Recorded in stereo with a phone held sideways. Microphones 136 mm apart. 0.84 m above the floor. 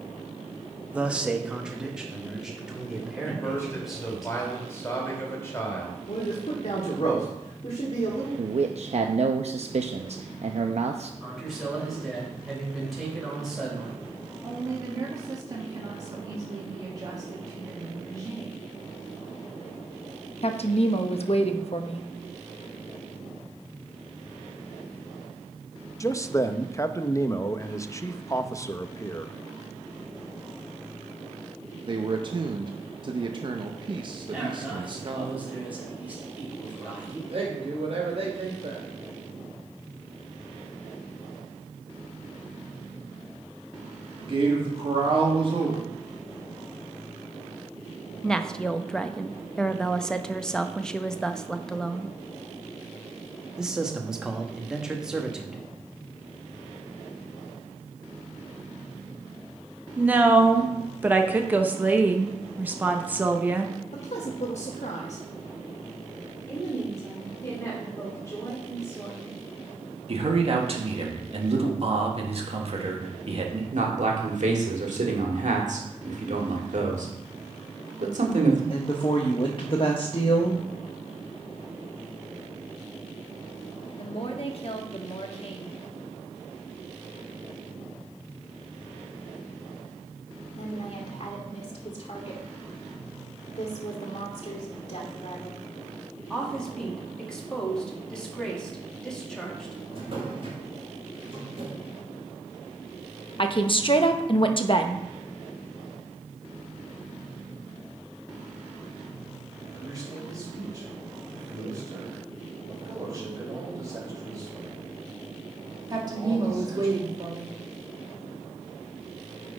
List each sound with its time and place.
0.9 s a man speaking: 10° right (ahead or behind), 0.8 m; by 4.2 s 5° right (ahead or behind), 3.5 m
3.2 s a man speaking: 20° left (ahead or behind), 2.5 m
6.1 s a man speaking: 50° left (ahead or behind), 1.6 m
8.4 s a man speaking: 60° right (ahead or behind), 0.5 m
11.2 s a man speaking: centre (ahead or behind), 3 m
14.4 s a woman speaking: 30° right (ahead or behind), 1.5 m
20.4 s a woman speaking: 55° left (ahead or behind), 0.7 m
26.0 s a man speaking: 25° left (ahead or behind), 0.5 m
31.9 s a man speaking: 40° right (ahead or behind), 0.6 m
34.3 s a man speaking: 10° right (ahead or behind), 2.5 m
37.3 s a man speaking: 50° right (ahead or behind), 2.5 m
44.2 s a man speaking: 45° right (ahead or behind), 1.9 m
48.2 s a woman speaking: 5° left (ahead or behind), 0.5 m
53.6 s a man speaking: 5° right (ahead or behind), 0.8 m
60.0 s a woman speaking: 15° right (ahead or behind), 0.8 m
63.9 s a woman speaking: 60° left (ahead or behind), 1.1 m
66.5 s a woman speaking: 25° left (ahead or behind), 2.5 m
70.1 s a man speaking: 50° right (ahead or behind), 1.4 m
73.7 s a man speaking: 70° right (ahead or behind), 1.7 m
78.7 s a woman speaking: 40° left (ahead or behind), 0.8 m
84.0 s a woman speaking: 50° left (ahead or behind), 1.3 m
90.5 s a woman speaking: 50° left (ahead or behind), 2.5 m
96.3 s a woman speaking: 5° left (ahead or behind), 2.0 m
99.9 s a drawer: 45° right (ahead or behind), 2.5 m
103.4 s a woman speaking: 40° left (ahead or behind), 0.7 m
109.7 s a man speaking: 25° right (ahead or behind), 4 m
115.9 s a woman speaking: 35° right (ahead or behind), 2 m